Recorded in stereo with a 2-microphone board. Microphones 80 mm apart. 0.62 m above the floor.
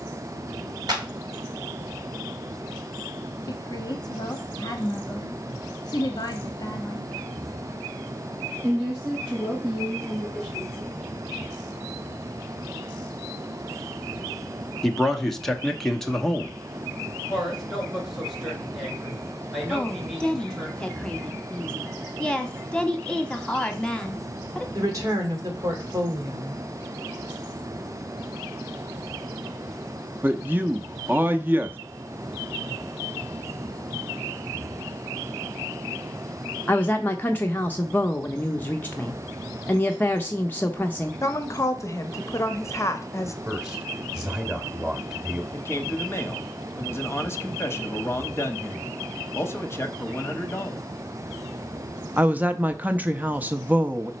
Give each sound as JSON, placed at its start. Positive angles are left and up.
{"t": 0.9, "sound": "a clap", "side_deg": -50, "distance_m": 2.0}
{"t": 3.5, "sound": "a woman speaking", "side_deg": 50, "distance_m": 0.9}
{"t": 8.6, "sound": "a woman speaking", "side_deg": -5, "distance_m": 4.0}
{"t": 14.8, "sound": "a man speaking", "side_deg": 5, "distance_m": 0.8}
{"t": 17.3, "sound": "a woman speaking", "side_deg": 0, "distance_m": 3.0}
{"t": 19.7, "sound": "a woman speaking", "side_deg": 10, "distance_m": 1.1}
{"t": 24.8, "sound": "a woman speaking", "side_deg": -40, "distance_m": 2.0}
{"t": 30.2, "sound": "a man speaking", "side_deg": -25, "distance_m": 0.6}
{"t": 36.7, "sound": "a woman speaking", "side_deg": 20, "distance_m": 0.7}
{"t": 41.2, "sound": "a woman speaking", "side_deg": 35, "distance_m": 0.8}
{"t": 43.5, "sound": "a man speaking", "side_deg": -5, "distance_m": 0.9}
{"t": 45.5, "sound": "a man speaking", "side_deg": 30, "distance_m": 0.9}
{"t": 52.2, "sound": "a woman speaking", "side_deg": -20, "distance_m": 0.6}